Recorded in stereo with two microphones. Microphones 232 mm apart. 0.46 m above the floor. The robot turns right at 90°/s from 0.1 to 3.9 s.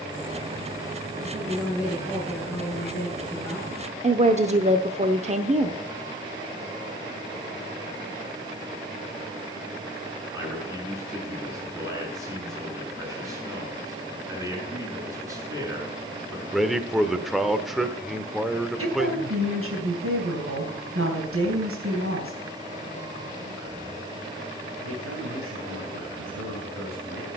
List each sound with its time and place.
1.2 s a woman speaking: 40° right, 6 m; by 3.7 s 175° right, 6 m
4.0 s a woman speaking: 30° right (ahead or behind), 0.9 m
10.3 s a man speaking: 15° right (ahead or behind), 6.5 m
16.5 s a man speaking: centre (ahead or behind), 1.1 m
18.8 s a woman speaking: 70° right (ahead or behind), 4 m
24.8 s a man speaking: 65° right (ahead or behind), 3 m